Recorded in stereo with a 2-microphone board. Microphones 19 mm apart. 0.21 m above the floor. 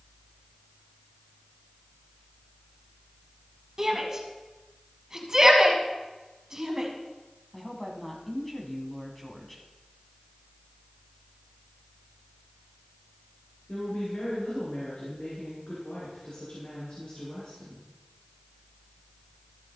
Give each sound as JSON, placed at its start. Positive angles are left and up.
{"t": 3.8, "sound": "a shout", "side_deg": -25, "distance_m": 1.9}
{"t": 7.5, "sound": "a woman speaking", "side_deg": 10, "distance_m": 1.5}
{"t": 13.7, "sound": "a woman speaking", "side_deg": 65, "distance_m": 3.5}